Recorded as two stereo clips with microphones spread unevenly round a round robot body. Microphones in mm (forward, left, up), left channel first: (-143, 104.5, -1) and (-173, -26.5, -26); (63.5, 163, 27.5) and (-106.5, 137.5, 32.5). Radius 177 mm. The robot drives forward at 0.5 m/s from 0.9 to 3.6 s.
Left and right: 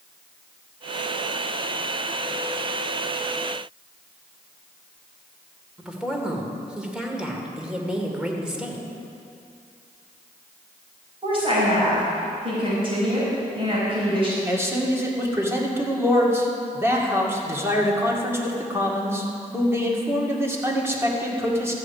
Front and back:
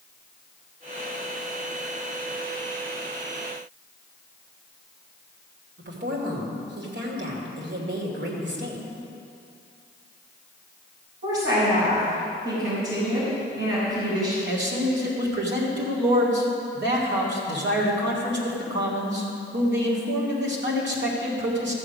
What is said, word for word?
Before long, he found out that he had made a great mistake. Of course I have, he continued in a peevish. As soon as it was presented to the Lords, that House desired a conference with the Commons, whom they informed of this unexpected protestation.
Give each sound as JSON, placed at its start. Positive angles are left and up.
{"t": 5.8, "sound": "a woman speaking", "azimuth_deg": 175, "distance_m": 2.5}
{"t": 11.2, "sound": "a woman speaking", "azimuth_deg": -155, "distance_m": 4.5}
{"t": 14.5, "sound": "a man speaking", "azimuth_deg": -170, "distance_m": 2.5}